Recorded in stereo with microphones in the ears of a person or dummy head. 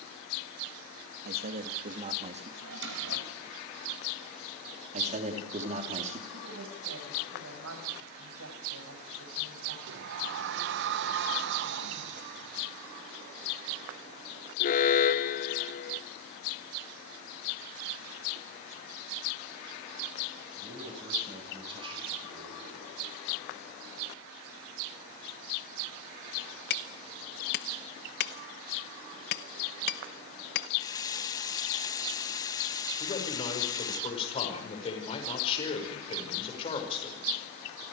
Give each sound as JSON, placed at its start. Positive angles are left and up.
{"t": 1.2, "sound": "a man speaking", "side_deg": -50, "distance_m": 2.5}
{"t": 2.6, "sound": "a drawer", "side_deg": -80, "distance_m": 3.5}
{"t": 4.9, "sound": "a man speaking", "side_deg": -40, "distance_m": 3.5}
{"t": 6.3, "sound": "a woman speaking", "side_deg": -75, "distance_m": 6.5}
{"t": 9.9, "sound": "a sliding door", "side_deg": -55, "distance_m": 0.6}
{"t": 14.6, "sound": "an alarm", "side_deg": 35, "distance_m": 0.9}
{"t": 20.6, "sound": "a man speaking", "side_deg": -25, "distance_m": 6.0}
{"t": 26.7, "sound": "hammering", "side_deg": 60, "distance_m": 0.9}
{"t": 30.8, "sound": "a running tap", "side_deg": 20, "distance_m": 1.0}
{"t": 33.0, "sound": "a man speaking", "side_deg": 30, "distance_m": 6.0}